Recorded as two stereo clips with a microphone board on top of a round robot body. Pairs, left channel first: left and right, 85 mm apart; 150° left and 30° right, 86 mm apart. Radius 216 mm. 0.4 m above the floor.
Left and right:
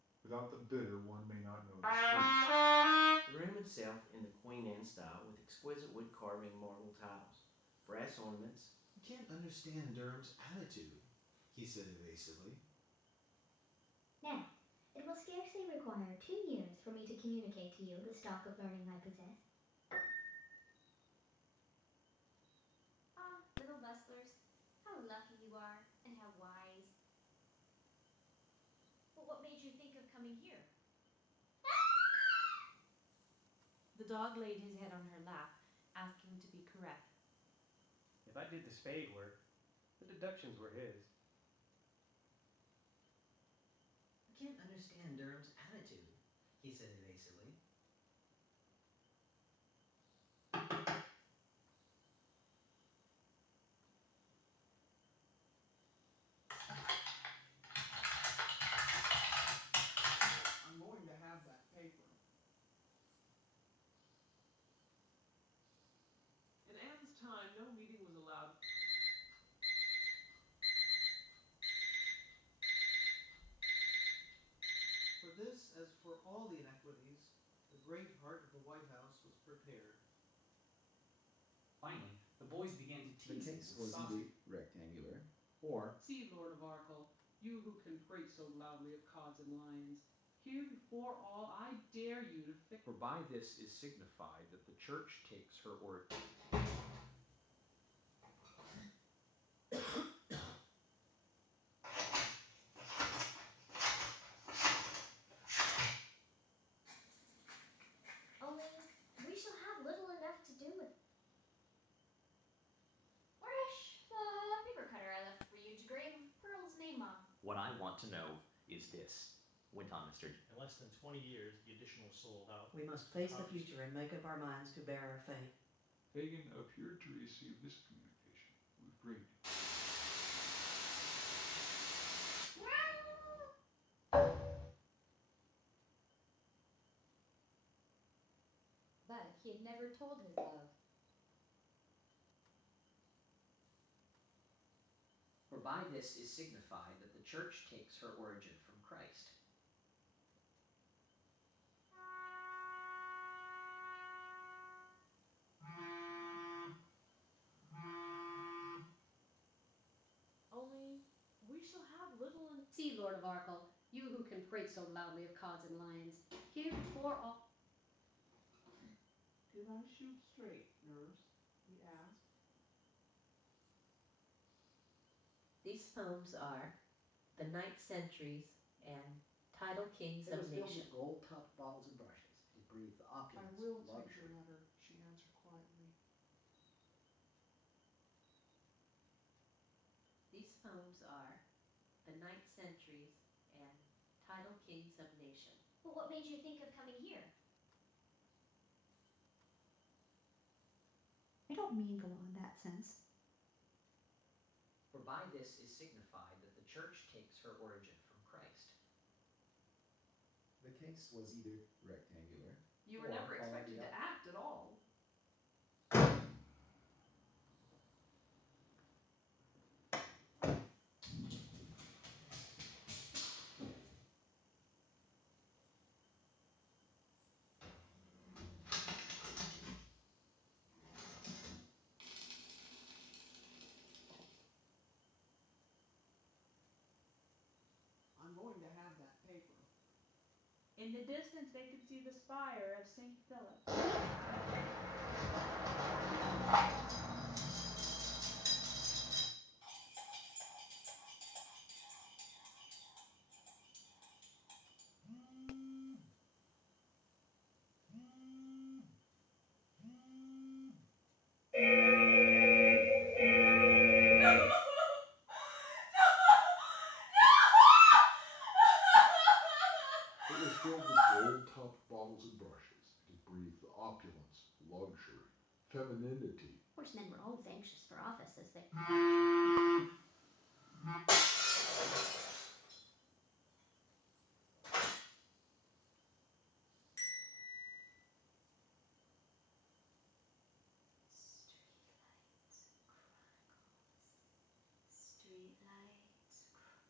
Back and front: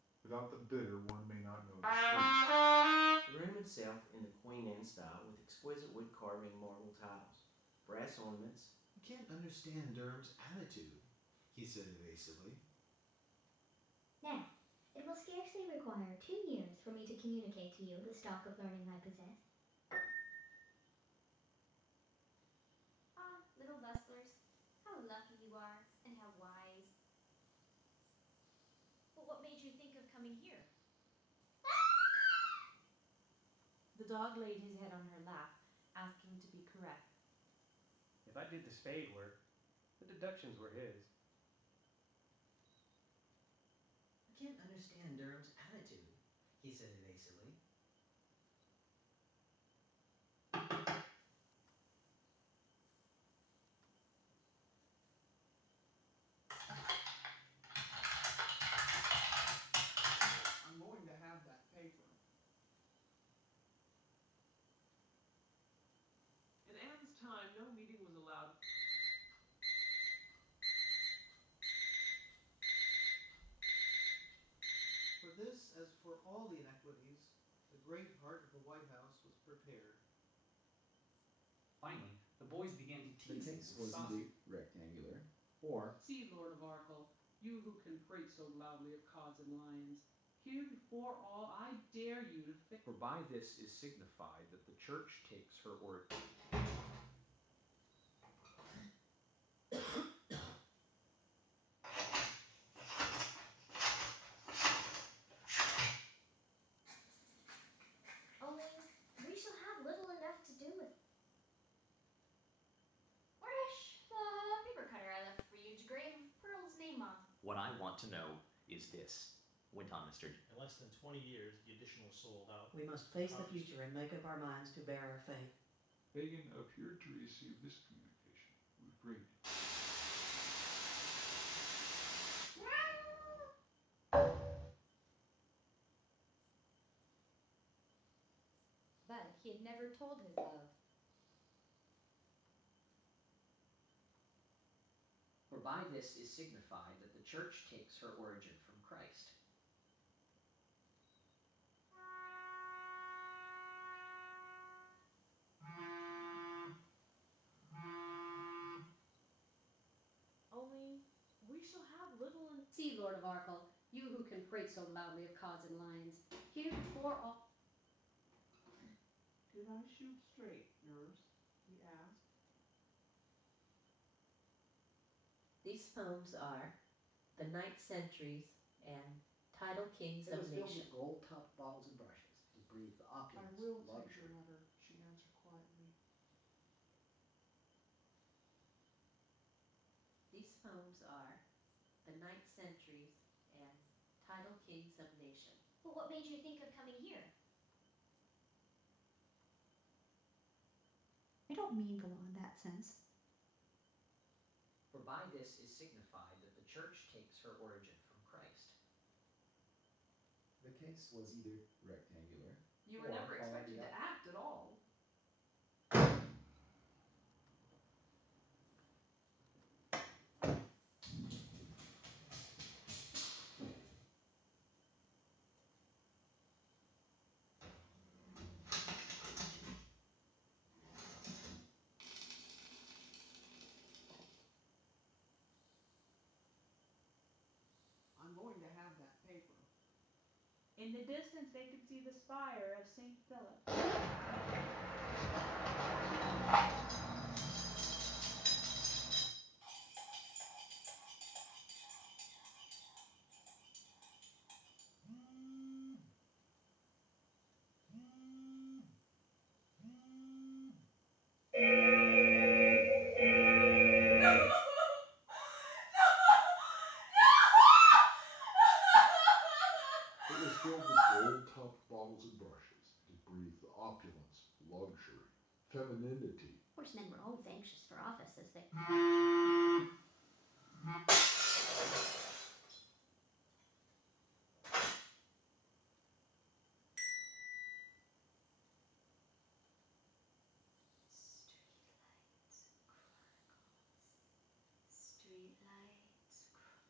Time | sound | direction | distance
0.2 | a man speaking | 100° right | 0.9 m
1.8 | a trumpet | 60° left | 1.1 m
3.3 | a man speaking | 160° left | 1.0 m
9.0 | a man speaking | 90° right | 1.7 m
14.2 | a woman speaking | 25° left | 1.3 m
19.9 | a piano | 110° left | 1.1 m
23.2 | a woman speaking | 110° left | 1.5 m
29.2 | a woman speaking | 135° right | 1.1 m
31.6 | a baby crying | 105° left | 0.6 m
34.0 | a woman speaking | 10° right | 0.9 m
38.3 | a man speaking | 60° right | 0.8 m
44.3 | a man speaking | 20° left | 1.4 m
50.5 | knocking | 55° right | 1.3 m
56.5 | typing on a keyboard | 25° left | 0.5 m
60.6 | a woman speaking | 55° left | 1.6 m
66.7 | a woman speaking | 105° right | 1.3 m
68.6 | an alarm clock | 75° left | 1.5 m
75.2 | a man speaking | 140° left | 1.8 m
81.8 | a man speaking | 105° right | 1.2 m
83.2 | a man speaking | 5° right | 1.0 m
86.0 | a woman speaking | 25° left | 1.4 m
92.9 | a man speaking | 50° right | 0.7 m
96.1 | a rattle | 130° right | 0.6 m
99.7 | a cough | 30° right | 1.3 m
101.8 | scissors | 110° right | 1.5 m
106.8 | footsteps | 50° right | 0.7 m
108.4 | a woman speaking | 80° left | 1.7 m
113.4 | a woman speaking | 70° left | 1.6 m
117.4 | a man speaking | 140° right | 0.8 m
120.5 | a man speaking | 140° left | 1.6 m
122.7 | a man speaking | 40° right | 1.1 m
126.1 | a man speaking | 25° left | 1.4 m
129.4 | a hiss | 115° left | 0.9 m
132.6 | a cat meowing | 90° left | 1.1 m
134.1 | a thud | 65° left | 1.5 m
139.0 | a woman speaking | 110° right | 0.9 m
140.4 | a pop | 145° right | 0.9 m
145.5 | a man speaking | 15° right | 1.0 m
151.9 | a trumpet | 10° left | 1.6 m
155.6 | a phone buzzing | 40° left | 1.3 m
160.5 | a woman speaking | 60° right | 0.8 m
162.7 | a woman speaking | 160° left | 0.9 m
166.3 | a rattle | 70° right | 0.7 m
169.5 | a woman speaking | 80° left | 1.8 m
175.6 | a woman speaking | 35° right | 1.7 m
180.3 | a man speaking | 85° left | 1.4 m
183.3 | a woman speaking | 25° right | 1.1 m
190.3 | a woman speaking | 40° right | 1.3 m
195.8 | a woman speaking | 70° left | 2.0 m
201.5 | a woman speaking | 40° left | 0.8 m
204.9 | a man speaking | 20° left | 1.5 m
210.6 | a man speaking | 5° left | 1.8 m
212.9 | a woman speaking | 10° left | 1.7 m
215.9 | a door slam | 35° left | 0.6 m
221.0 | running footsteps | 55° left | 1.2 m
227.6 | a cupboard door | 15° left | 1.2 m
232.0 | frying | 70° right | 0.6 m
238.2 | a woman speaking | 95° right | 1.4 m
240.8 | a woman speaking | 60° right | 1.0 m
243.7 | a zipper | 135° right | 0.8 m
249.6 | cutlery clinking | 70° left | 1.5 m
255.0 | a phone buzzing | 20° right | 1.2 m
261.5 | an alarm | 10° left | 1.9 m
264.2 | a scream | 40° right | 1.2 m
270.3 | a man speaking | 155° left | 0.9 m
276.8 | a woman speaking | 105° left | 0.9 m
278.7 | a phone buzzing | 165° left | 1.6 m
281.1 | breaking glass | 70° left | 1.5 m
287.0 | a bell | 50° left | 1.3 m
291.1 | whispering | 125° right | 1.3 m